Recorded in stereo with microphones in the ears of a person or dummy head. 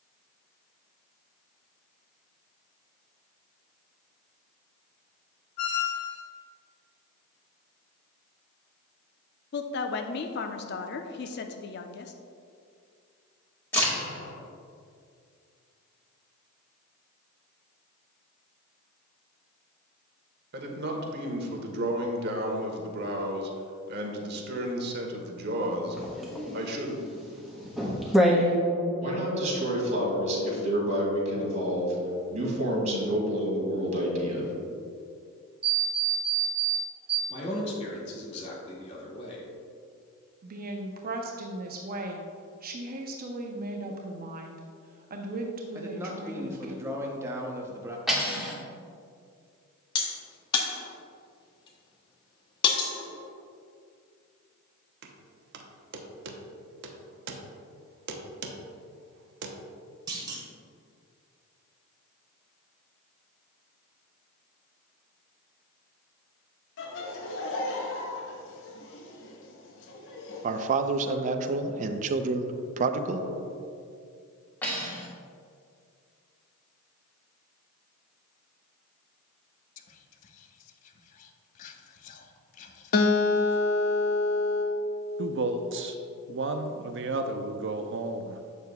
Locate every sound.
5.6 s a squeak: 45° left (ahead or behind), 0.6 m
9.5 s a woman speaking: 50° left (ahead or behind), 0.6 m
13.7 s a crack: centre (ahead or behind), 1.7 m
20.5 s a man speaking: 55° right (ahead or behind), 1.1 m
25.9 s writing: 5° right (ahead or behind), 1.0 m
29.0 s a man speaking: 35° right (ahead or behind), 2 m
35.6 s an alarm clock: 35° right (ahead or behind), 1.0 m
37.3 s a man speaking: 45° left (ahead or behind), 2.0 m
40.4 s a woman speaking: 50° right (ahead or behind), 0.6 m
45.8 s a man speaking: 10° right (ahead or behind), 0.7 m
48.1 s cutlery clinking: centre (ahead or behind), 2 m
50.0 s a crack: 30° left (ahead or behind), 1.2 m
55.0 s knocking: 60° right (ahead or behind), 0.8 m
60.1 s a clunk: 15° right (ahead or behind), 1.3 m
66.8 s laughter: 80° left, 1.4 m
70.4 s a man speaking: 40° right (ahead or behind), 0.5 m
74.6 s cutlery clinking: 5° left (ahead or behind), 1.2 m
79.8 s whispering: 45° left (ahead or behind), 0.8 m
82.9 s a guitar: 60° left (ahead or behind), 1.4 m
85.2 s a man speaking: 60° right (ahead or behind), 0.5 m